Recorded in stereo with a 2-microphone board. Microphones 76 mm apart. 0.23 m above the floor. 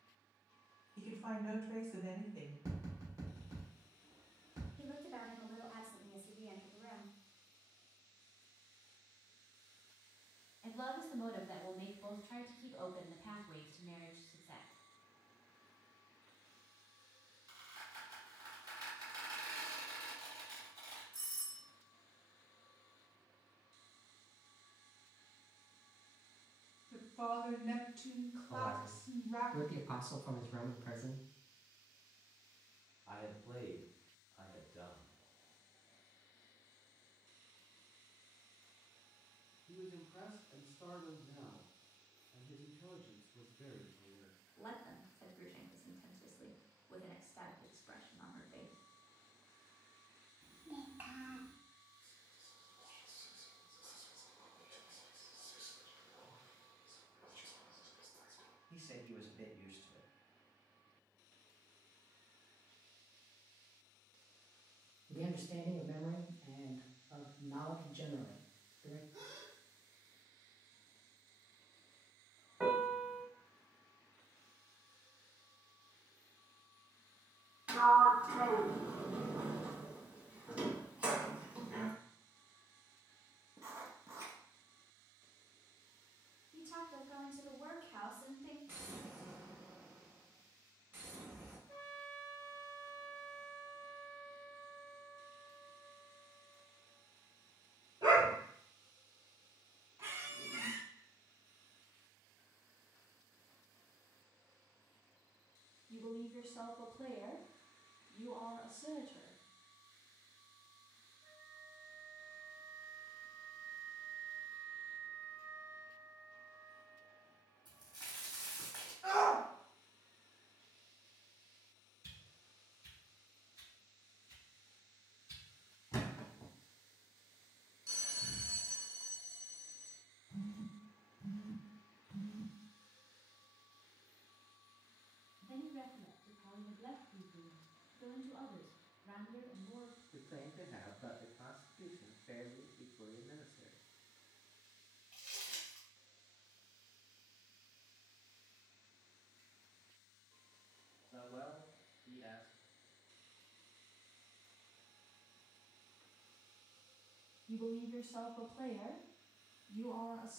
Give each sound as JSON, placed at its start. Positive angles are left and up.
{"t": 1.0, "sound": "a woman speaking", "side_deg": -35, "distance_m": 1.6}
{"t": 2.6, "sound": "tapping", "side_deg": -45, "distance_m": 1.2}
{"t": 4.8, "sound": "a woman speaking", "side_deg": -15, "distance_m": 1.0}
{"t": 10.6, "sound": "a woman speaking", "side_deg": 30, "distance_m": 1.1}
{"t": 17.5, "sound": "a squeak", "side_deg": -55, "distance_m": 1.7}
{"t": 21.1, "sound": "a doorbell", "side_deg": -20, "distance_m": 1.9}
{"t": 26.9, "sound": "a woman speaking", "side_deg": -5, "distance_m": 1.1}
{"t": 28.5, "sound": "a man speaking", "side_deg": 5, "distance_m": 1.3}
{"t": 33.1, "sound": "a man speaking", "side_deg": 5, "distance_m": 1.1}
{"t": 39.7, "sound": "a man speaking", "side_deg": 20, "distance_m": 1.3}
{"t": 44.6, "sound": "a woman speaking", "side_deg": 10, "distance_m": 1.0}
{"t": 50.4, "sound": "a child speaking", "side_deg": -20, "distance_m": 0.7}
{"t": 52.0, "sound": "whispering", "side_deg": -25, "distance_m": 1.5}
{"t": 58.7, "sound": "a man speaking", "side_deg": -40, "distance_m": 1.1}
{"t": 65.1, "sound": "a man speaking", "side_deg": -35, "distance_m": 1.9}
{"t": 69.1, "sound": "a gasp", "side_deg": -50, "distance_m": 0.9}
{"t": 72.6, "sound": "a piano", "side_deg": -20, "distance_m": 0.9}
{"t": 77.7, "sound": "a sliding door", "side_deg": -20, "distance_m": 0.6}
{"t": 83.6, "sound": "writing", "side_deg": -40, "distance_m": 0.7}
{"t": 86.5, "sound": "a woman speaking", "side_deg": -20, "distance_m": 1.5}
{"t": 88.7, "sound": "an explosion", "side_deg": -30, "distance_m": 1.1}
{"t": 91.7, "sound": "a trumpet", "side_deg": -80, "distance_m": 1.4}
{"t": 98.0, "sound": "a dog barking", "side_deg": -75, "distance_m": 2.0}
{"t": 100.0, "sound": "a squeak", "side_deg": -35, "distance_m": 0.6}
{"t": 105.9, "sound": "a woman speaking", "side_deg": 5, "distance_m": 1.3}
{"t": 111.2, "sound": "a flute", "side_deg": -15, "distance_m": 1.5}
{"t": 117.7, "sound": "a crack", "side_deg": -80, "distance_m": 1.9}
{"t": 119.0, "sound": "a shout", "side_deg": -10, "distance_m": 1.2}
{"t": 122.0, "sound": "a whoosh", "side_deg": -45, "distance_m": 1.0}
{"t": 125.9, "sound": "a thud", "side_deg": 45, "distance_m": 0.7}
{"t": 127.9, "sound": "a bell", "side_deg": -55, "distance_m": 0.7}
{"t": 130.3, "sound": "a phone buzzing", "side_deg": 50, "distance_m": 0.6}
{"t": 135.4, "sound": "a woman speaking", "side_deg": -30, "distance_m": 1.1}
{"t": 140.1, "sound": "a man speaking", "side_deg": 15, "distance_m": 1.3}
{"t": 145.1, "sound": "crumpling", "side_deg": -15, "distance_m": 1.2}
{"t": 151.1, "sound": "a man speaking", "side_deg": -10, "distance_m": 1.8}
{"t": 157.5, "sound": "a woman speaking", "side_deg": 25, "distance_m": 1.2}